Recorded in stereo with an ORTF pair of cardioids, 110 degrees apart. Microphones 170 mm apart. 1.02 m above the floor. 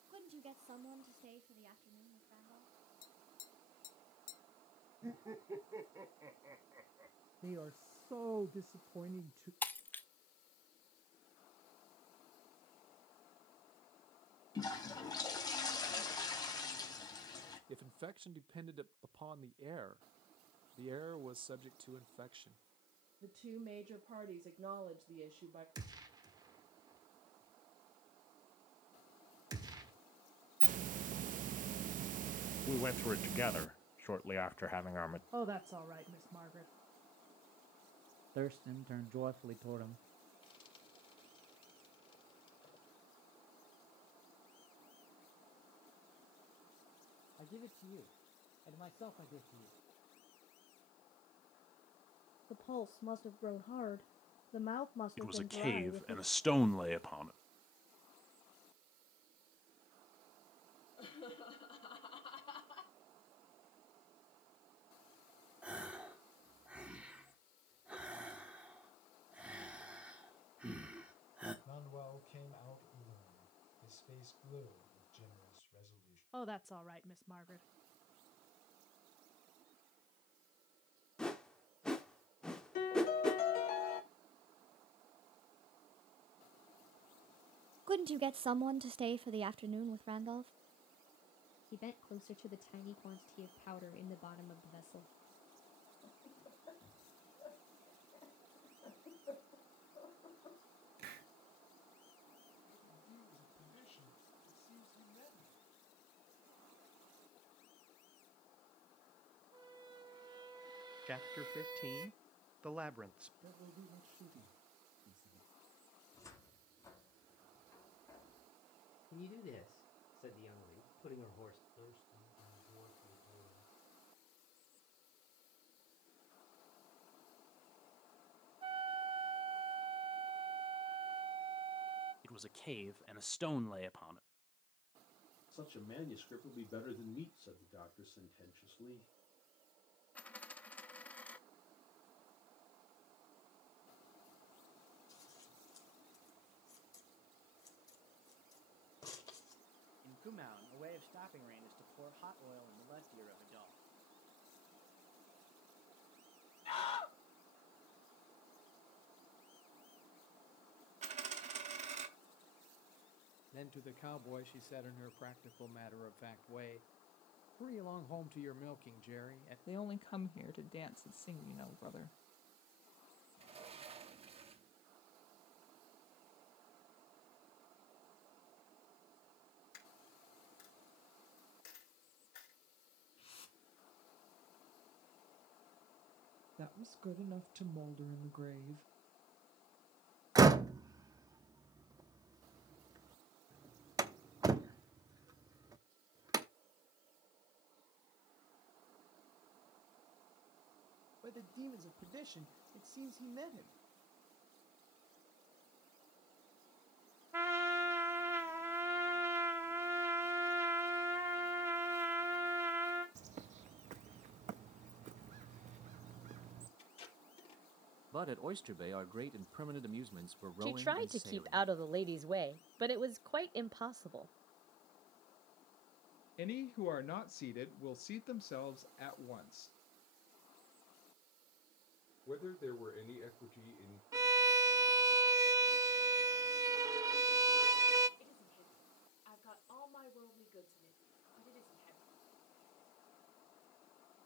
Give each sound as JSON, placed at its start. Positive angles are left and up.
{"t": 0.1, "sound": "a woman speaking", "azimuth_deg": -30, "distance_m": 1.4}
{"t": 3.0, "sound": "tapping", "azimuth_deg": 55, "distance_m": 1.3}
{"t": 5.0, "sound": "laughter", "azimuth_deg": -15, "distance_m": 1.2}
{"t": 7.4, "sound": "a woman speaking", "azimuth_deg": -15, "distance_m": 0.8}
{"t": 9.6, "sound": "breaking glass", "azimuth_deg": 10, "distance_m": 0.8}
{"t": 14.6, "sound": "a toilet flushing", "azimuth_deg": 25, "distance_m": 3.0}
{"t": 17.7, "sound": "a man speaking", "azimuth_deg": -30, "distance_m": 0.6}
{"t": 23.2, "sound": "a woman speaking", "azimuth_deg": -50, "distance_m": 2.0}
{"t": 25.8, "sound": "a gunshot", "azimuth_deg": -25, "distance_m": 1.8}
{"t": 30.6, "sound": "a hiss", "azimuth_deg": -50, "distance_m": 0.6}
{"t": 32.7, "sound": "a man speaking", "azimuth_deg": 15, "distance_m": 0.7}
{"t": 35.3, "sound": "a woman speaking", "azimuth_deg": -20, "distance_m": 1.1}
{"t": 38.4, "sound": "a man speaking", "azimuth_deg": -65, "distance_m": 0.7}
{"t": 40.4, "sound": "frying", "azimuth_deg": 30, "distance_m": 5.5}
{"t": 47.4, "sound": "a man speaking", "azimuth_deg": 35, "distance_m": 1.1}
{"t": 52.5, "sound": "a woman speaking", "azimuth_deg": 50, "distance_m": 1.0}
{"t": 55.2, "sound": "a man speaking", "azimuth_deg": 0, "distance_m": 0.7}
{"t": 61.0, "sound": "laughter", "azimuth_deg": 30, "distance_m": 4.5}
{"t": 65.6, "sound": "a gasp", "azimuth_deg": -5, "distance_m": 2.0}
{"t": 71.7, "sound": "a man speaking", "azimuth_deg": 45, "distance_m": 5.0}
{"t": 76.3, "sound": "a woman speaking", "azimuth_deg": 0, "distance_m": 0.6}
{"t": 81.2, "sound": "a whoosh", "azimuth_deg": 5, "distance_m": 1.7}
{"t": 82.8, "sound": "a piano", "azimuth_deg": 65, "distance_m": 3.0}
{"t": 87.9, "sound": "a woman speaking", "azimuth_deg": -35, "distance_m": 0.6}
{"t": 91.7, "sound": "a woman speaking", "azimuth_deg": 50, "distance_m": 0.9}
{"t": 96.0, "sound": "laughter", "azimuth_deg": 30, "distance_m": 3.0}
{"t": 101.0, "sound": "a hiss", "azimuth_deg": -70, "distance_m": 1.3}
{"t": 102.7, "sound": "a man speaking", "azimuth_deg": 40, "distance_m": 5.5}
{"t": 109.5, "sound": "a squeak", "azimuth_deg": -25, "distance_m": 1.2}
{"t": 111.1, "sound": "a man speaking", "azimuth_deg": -5, "distance_m": 0.8}
{"t": 113.4, "sound": "a man speaking", "azimuth_deg": -50, "distance_m": 2.0}
{"t": 116.1, "sound": "a cupboard door", "azimuth_deg": 20, "distance_m": 3.0}
{"t": 119.1, "sound": "a man speaking", "azimuth_deg": 45, "distance_m": 2.5}
{"t": 121.8, "sound": "a man speaking", "azimuth_deg": 30, "distance_m": 5.5}
{"t": 128.6, "sound": "a flute", "azimuth_deg": -30, "distance_m": 0.5}
{"t": 132.2, "sound": "a man speaking", "azimuth_deg": 0, "distance_m": 0.5}
{"t": 135.5, "sound": "a man speaking", "azimuth_deg": 30, "distance_m": 2.5}
{"t": 140.2, "sound": "a dropped coin", "azimuth_deg": 10, "distance_m": 0.8}
{"t": 145.1, "sound": "scissors", "azimuth_deg": 25, "distance_m": 4.5}
{"t": 150.0, "sound": "a man speaking", "azimuth_deg": -60, "distance_m": 1.2}
{"t": 156.7, "sound": "a scream", "azimuth_deg": 35, "distance_m": 4.5}
{"t": 161.0, "sound": "a dropped coin", "azimuth_deg": -45, "distance_m": 1.6}
{"t": 163.5, "sound": "a man speaking", "azimuth_deg": 55, "distance_m": 0.9}
{"t": 169.7, "sound": "a woman speaking", "azimuth_deg": 35, "distance_m": 0.9}
{"t": 173.4, "sound": "a sliding door", "azimuth_deg": -35, "distance_m": 1.1}
{"t": 179.7, "sound": "a dropped coin", "azimuth_deg": 65, "distance_m": 5.0}
{"t": 183.2, "sound": "a whoosh", "azimuth_deg": 35, "distance_m": 2.5}
{"t": 186.6, "sound": "a woman speaking", "azimuth_deg": -50, "distance_m": 1.8}
{"t": 190.3, "sound": "a door slam", "azimuth_deg": -20, "distance_m": 1.0}
{"t": 201.2, "sound": "a man speaking", "azimuth_deg": -25, "distance_m": 1.5}
{"t": 207.3, "sound": "a trumpet", "azimuth_deg": -15, "distance_m": 2.5}
{"t": 213.2, "sound": "a bird", "azimuth_deg": -45, "distance_m": 0.6}
{"t": 216.8, "sound": "tape being pulled", "azimuth_deg": 35, "distance_m": 5.0}
{"t": 218.1, "sound": "a man speaking", "azimuth_deg": -25, "distance_m": 0.6}
{"t": 220.6, "sound": "a woman speaking", "azimuth_deg": -25, "distance_m": 0.5}
{"t": 226.4, "sound": "a woman speaking", "azimuth_deg": 70, "distance_m": 1.0}
{"t": 232.3, "sound": "a man speaking", "azimuth_deg": 20, "distance_m": 3.0}
{"t": 234.1, "sound": "a violin", "azimuth_deg": -20, "distance_m": 0.7}
{"t": 238.2, "sound": "a woman speaking", "azimuth_deg": 40, "distance_m": 5.0}